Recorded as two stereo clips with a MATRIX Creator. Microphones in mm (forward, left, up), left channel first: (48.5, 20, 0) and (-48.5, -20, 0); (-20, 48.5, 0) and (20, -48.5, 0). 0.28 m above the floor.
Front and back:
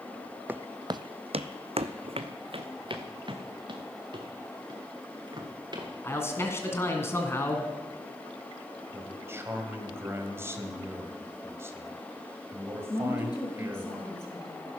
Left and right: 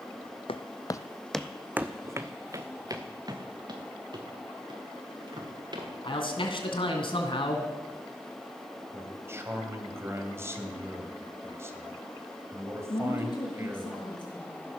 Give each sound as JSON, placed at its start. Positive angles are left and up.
{"t": 0.5, "sound": "footsteps", "azimuth_deg": 130, "distance_m": 0.7}
{"t": 6.0, "sound": "a man speaking", "azimuth_deg": 85, "distance_m": 2.5}
{"t": 8.9, "sound": "a man speaking", "azimuth_deg": -110, "distance_m": 1.8}
{"t": 12.9, "sound": "a woman speaking", "azimuth_deg": 70, "distance_m": 5.0}